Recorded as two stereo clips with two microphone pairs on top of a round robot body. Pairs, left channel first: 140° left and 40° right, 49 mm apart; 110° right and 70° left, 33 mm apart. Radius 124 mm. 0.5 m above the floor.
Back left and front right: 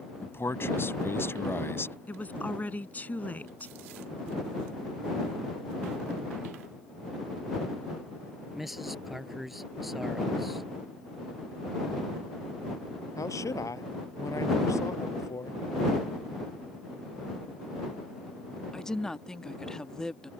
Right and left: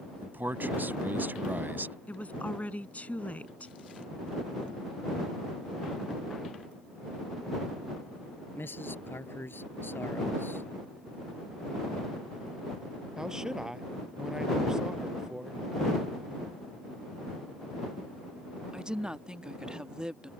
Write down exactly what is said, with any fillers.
The portress raised her eyes. It was already too late. Missus Parker's sorrows. How should I, when I never saw her before? I did not think I could have lived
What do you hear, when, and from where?
0.2 s a man speaking: 100° left
2.1 s a woman speaking: 160° right
8.5 s a man speaking: 125° right
13.2 s a man speaking: 145° left
18.7 s a woman speaking: 75° left